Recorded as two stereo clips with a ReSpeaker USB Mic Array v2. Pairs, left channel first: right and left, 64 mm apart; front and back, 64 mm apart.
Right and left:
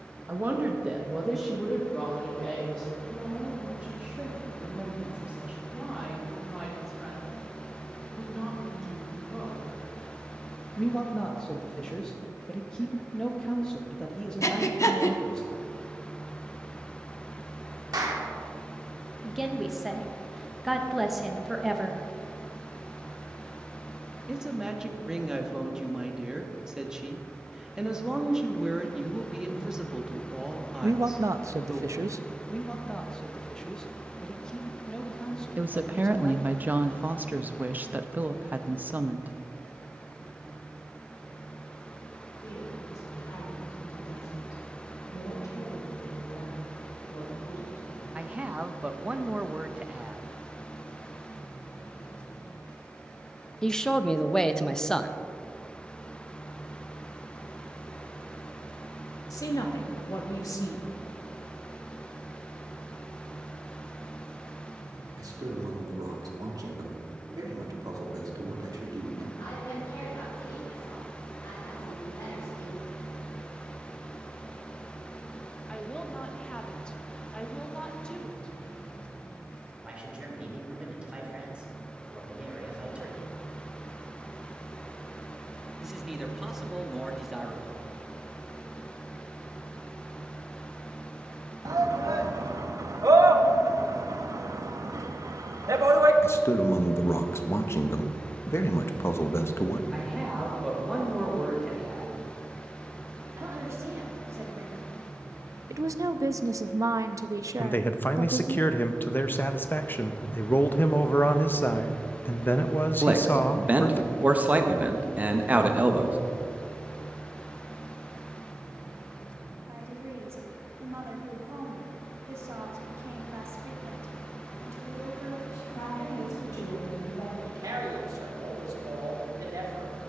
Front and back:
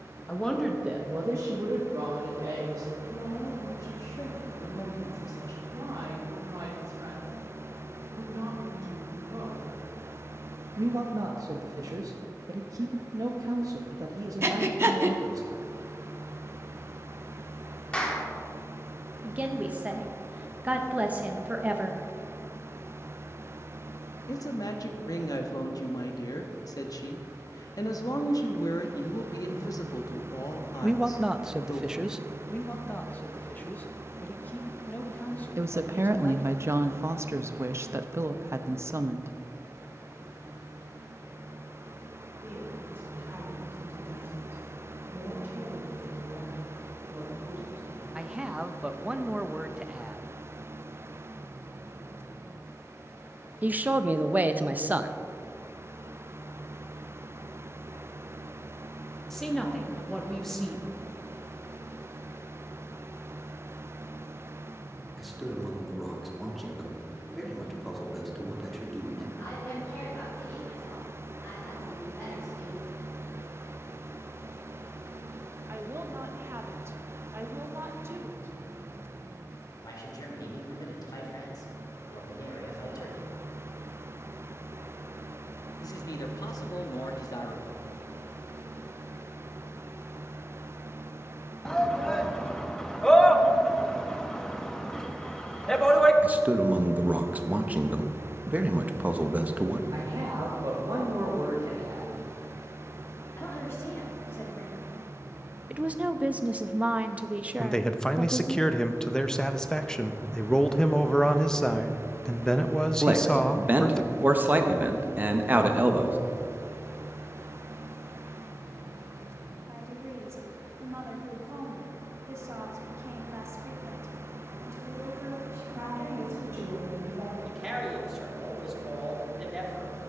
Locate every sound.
0.3 s a woman speaking: 55° left, 1.2 m; by 2.9 s 165° right, 3 m
3.0 s a woman speaking: 20° left, 1.7 m
5.7 s a woman speaking: straight behind, 2.5 m
10.8 s a man speaking: 165° right, 0.8 m
14.4 s breathing: 130° right, 0.9 m
17.9 s a clap: 75° left, 2.0 m
19.2 s a woman speaking: 170° left, 0.7 m
24.3 s a woman speaking: 10° left, 1.1 m
30.8 s a man speaking: 100° left, 0.5 m
32.5 s a man speaking: 20° right, 1.0 m
35.6 s a woman speaking: 145° left, 0.6 m
42.4 s a woman speaking: 125° right, 4 m
48.1 s a man speaking: 125° left, 0.5 m
53.6 s a man speaking: 160° right, 0.5 m
59.3 s a woman speaking: 85° right, 1.6 m
65.2 s a man speaking: 90° left, 2 m
69.4 s a woman speaking: 75° right, 5 m
75.7 s a woman speaking: 160° right, 1.0 m
79.8 s a man speaking: 15° left, 2.5 m
85.8 s a man speaking: 5° left, 1.3 m
91.7 s a shout: 80° left, 1.0 m
96.2 s a man speaking: 120° right, 0.8 m
99.9 s a man speaking: straight behind, 3.5 m
103.4 s a woman speaking: 45° left, 2 m
105.7 s a woman speaking: 115° left, 0.6 m
107.6 s a man speaking: 70° right, 0.6 m
113.0 s a man speaking: 140° left, 0.9 m
119.7 s a woman speaking: 135° left, 2 m
125.5 s a woman speaking: 130° right, 4 m
127.4 s a man speaking: 100° left, 2.5 m